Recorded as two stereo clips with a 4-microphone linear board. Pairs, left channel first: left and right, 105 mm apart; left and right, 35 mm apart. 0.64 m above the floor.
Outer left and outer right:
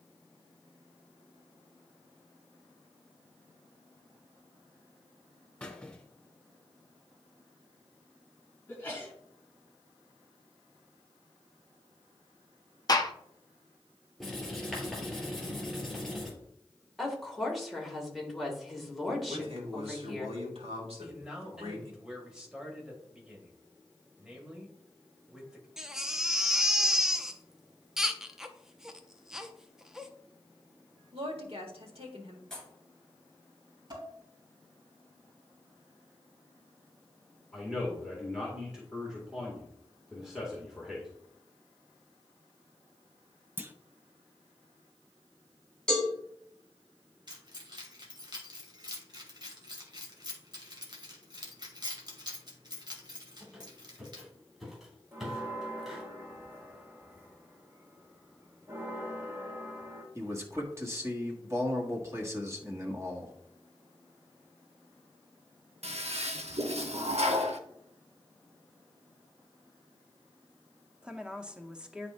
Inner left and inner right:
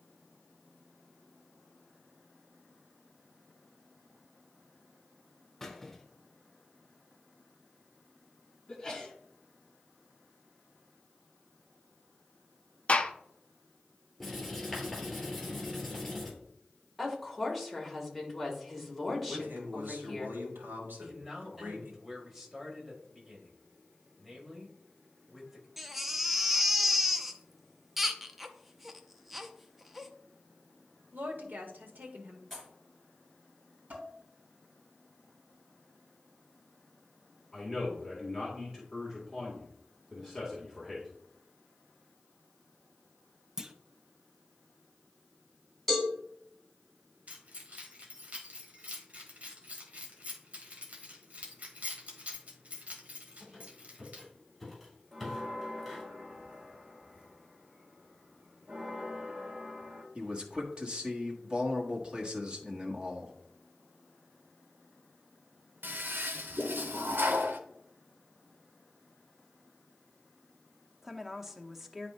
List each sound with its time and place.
5.6 s a squeak: 10° left (ahead or behind), 1.5 m
8.7 s a sneeze: 20° left (ahead or behind), 3 m
12.9 s a gunshot: 40° left (ahead or behind), 0.6 m
14.2 s writing: 5° left (ahead or behind), 3 m
17.0 s a woman speaking: centre (ahead or behind), 2.0 m
19.3 s a man speaking: 80° right, 2.5 m
20.9 s a man speaking: 5° right (ahead or behind), 2.5 m
25.8 s a baby crying: 5° right (ahead or behind), 0.7 m
31.1 s a woman speaking: 65° right (ahead or behind), 1.9 m
32.5 s a pop: 5° left (ahead or behind), 4 m
33.9 s dishes clattering: 45° right (ahead or behind), 3.5 m
37.5 s a man speaking: 5° right (ahead or behind), 2.0 m
43.6 s a clunk: 20° right (ahead or behind), 0.6 m
45.9 s a cowbell: 5° left (ahead or behind), 2.5 m
47.3 s keys jangling: 45° right (ahead or behind), 1.8 m
53.4 s a squeak: centre (ahead or behind), 3.5 m
55.1 s a bell: 25° right (ahead or behind), 1.3 m
60.1 s a man speaking: 25° right (ahead or behind), 1.4 m
65.8 s a toilet flushing: 85° right, 0.8 m
71.0 s a woman speaking: 10° right (ahead or behind), 0.8 m